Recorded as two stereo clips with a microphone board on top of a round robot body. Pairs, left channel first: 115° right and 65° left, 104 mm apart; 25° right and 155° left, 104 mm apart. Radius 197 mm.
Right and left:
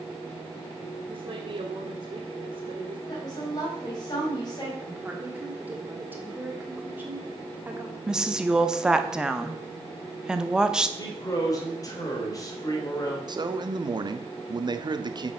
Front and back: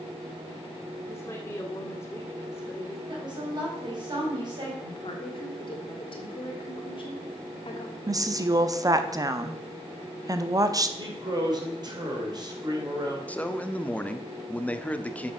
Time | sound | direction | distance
1.1 | a woman speaking | 45° left | 2 m
3.1 | a woman speaking | 160° right | 4 m
4.8 | a woman speaking | straight ahead | 2.5 m
8.1 | a woman speaking | 145° left | 1.0 m
11.0 | a man speaking | 160° right | 2.5 m
13.3 | a man speaking | 50° left | 1.0 m